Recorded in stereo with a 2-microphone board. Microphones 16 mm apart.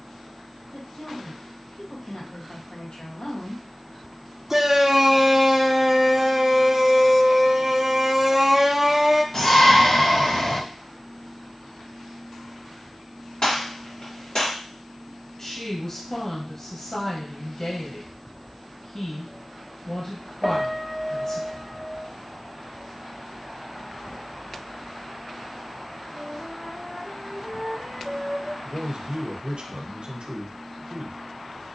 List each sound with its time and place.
0.7 s a woman speaking: 65° left (ahead or behind), 0.9 m
4.5 s a shout: 20° right (ahead or behind), 0.5 m
9.3 s a shout: 30° left (ahead or behind), 1.0 m
13.4 s a gunshot: 60° left (ahead or behind), 1.4 m
15.4 s a woman speaking: 30° left (ahead or behind), 0.8 m
20.4 s a piano: 25° right (ahead or behind), 0.9 m
26.1 s a flute: centre (ahead or behind), 0.9 m
28.6 s a man speaking: 70° right (ahead or behind), 0.6 m